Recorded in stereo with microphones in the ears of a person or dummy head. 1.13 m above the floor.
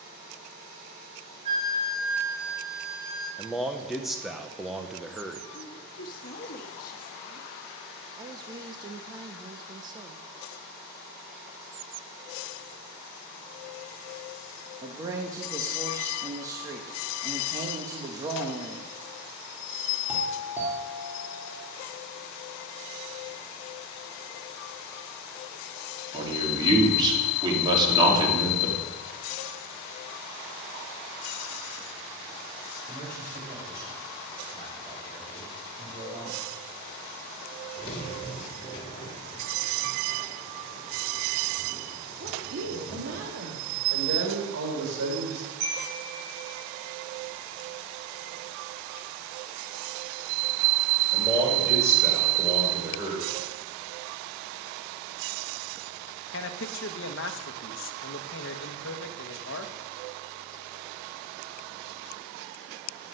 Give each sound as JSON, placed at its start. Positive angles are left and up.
{"t": 1.4, "sound": "a flute", "side_deg": -40, "distance_m": 3.5}
{"t": 3.4, "sound": "a man speaking", "side_deg": 0, "distance_m": 0.9}
{"t": 5.5, "sound": "a woman speaking", "side_deg": 50, "distance_m": 1.3}
{"t": 8.2, "sound": "a woman speaking", "side_deg": -20, "distance_m": 0.9}
{"t": 14.8, "sound": "a man speaking", "side_deg": -15, "distance_m": 1.1}
{"t": 20.1, "sound": "a doorbell", "side_deg": -10, "distance_m": 3.0}
{"t": 26.1, "sound": "a man speaking", "side_deg": -25, "distance_m": 3.0}
{"t": 32.9, "sound": "a man speaking", "side_deg": -30, "distance_m": 6.5}
{"t": 37.8, "sound": "a crack", "side_deg": 30, "distance_m": 2.0}
{"t": 42.2, "sound": "a woman speaking", "side_deg": -50, "distance_m": 2.5}
{"t": 43.9, "sound": "a man speaking", "side_deg": -85, "distance_m": 4.0}
{"t": 45.6, "sound": "a chime", "side_deg": -55, "distance_m": 3.0}
{"t": 51.1, "sound": "a man speaking", "side_deg": -15, "distance_m": 3.5}
{"t": 56.3, "sound": "a man speaking", "side_deg": 65, "distance_m": 1.1}